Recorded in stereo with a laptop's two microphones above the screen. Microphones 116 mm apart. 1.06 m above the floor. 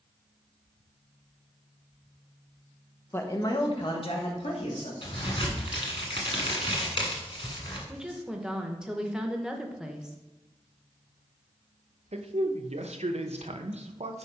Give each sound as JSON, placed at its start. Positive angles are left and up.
{"t": 3.1, "sound": "a man speaking", "side_deg": 20, "distance_m": 0.9}
{"t": 5.0, "sound": "a crack", "side_deg": 50, "distance_m": 1.5}
{"t": 7.9, "sound": "a woman speaking", "side_deg": -5, "distance_m": 0.6}
{"t": 12.1, "sound": "a man speaking", "side_deg": -70, "distance_m": 0.7}